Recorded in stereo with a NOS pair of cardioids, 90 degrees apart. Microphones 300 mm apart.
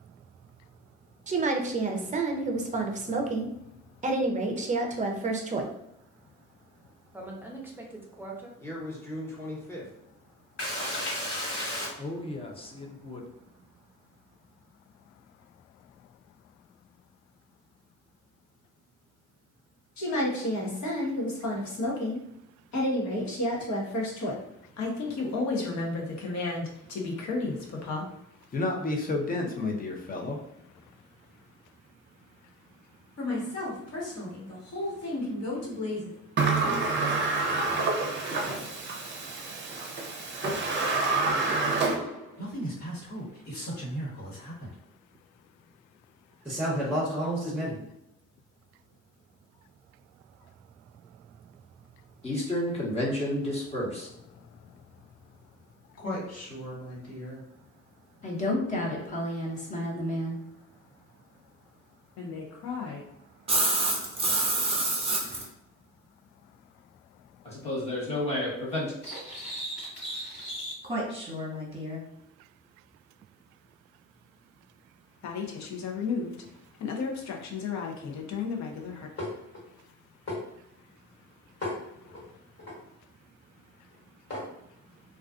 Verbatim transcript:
She might if she had a son who was fond of smoking. At any rate, she ought to have first choice. From an unexpected quarter? Year was June twenty-fifth. Oh yes, it would. She might if she had a son who was fond of smoking. At any rate, she ought to have first choice. I think you always remember the command to be courteous, Papa. Do not be so dense, my dear fellow. For myself, personally, the whole thing can go to blazes. Nothing is past hope if such a miracle has happened. The South had lost almost as many. Eastern Convention dispersed. Quite sure, my dear. I don't doubt it, Pollyanna, smiled the man. And they cried. I suppose there's no way of preventing. Quite sure, my dear. Fatty tissues are removed, and other obstructions eradicated during the regular heartbeat.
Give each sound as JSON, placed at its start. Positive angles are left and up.
{"t": 1.3, "sound": "a woman speaking", "azimuth_deg": -25, "distance_m": 0.5}
{"t": 7.1, "sound": "a woman speaking", "azimuth_deg": -5, "distance_m": 0.7}
{"t": 8.6, "sound": "a man speaking", "azimuth_deg": 10, "distance_m": 1.0}
{"t": 10.6, "sound": "frying", "azimuth_deg": 50, "distance_m": 1.7}
{"t": 12.0, "sound": "a man speaking", "azimuth_deg": 20, "distance_m": 0.5}
{"t": 20.0, "sound": "a woman speaking", "azimuth_deg": 70, "distance_m": 1.1}
{"t": 24.8, "sound": "a woman speaking", "azimuth_deg": 70, "distance_m": 0.8}
{"t": 28.5, "sound": "a man speaking", "azimuth_deg": 30, "distance_m": 0.6}
{"t": 33.2, "sound": "a woman speaking", "azimuth_deg": 55, "distance_m": 1.4}
{"t": 36.4, "sound": "a sliding door", "azimuth_deg": -40, "distance_m": 0.6}
{"t": 42.4, "sound": "a man speaking", "azimuth_deg": 65, "distance_m": 1.3}
{"t": 46.5, "sound": "a man speaking", "azimuth_deg": -5, "distance_m": 0.8}
{"t": 52.2, "sound": "a man speaking", "azimuth_deg": 20, "distance_m": 1.0}
{"t": 56.0, "sound": "a woman speaking", "azimuth_deg": 55, "distance_m": 1.7}
{"t": 58.2, "sound": "a woman speaking", "azimuth_deg": 25, "distance_m": 0.9}
{"t": 62.2, "sound": "a woman speaking", "azimuth_deg": 70, "distance_m": 0.6}
{"t": 63.5, "sound": "a splash", "azimuth_deg": -20, "distance_m": 0.5}
{"t": 67.5, "sound": "a man speaking", "azimuth_deg": 20, "distance_m": 1.3}
{"t": 69.0, "sound": "cutlery clinking", "azimuth_deg": 40, "distance_m": 1.6}
{"t": 70.8, "sound": "a woman speaking", "azimuth_deg": -20, "distance_m": 1.3}
{"t": 75.2, "sound": "a woman speaking", "azimuth_deg": 65, "distance_m": 0.7}
{"t": 79.2, "sound": "dishes clattering", "azimuth_deg": 50, "distance_m": 1.5}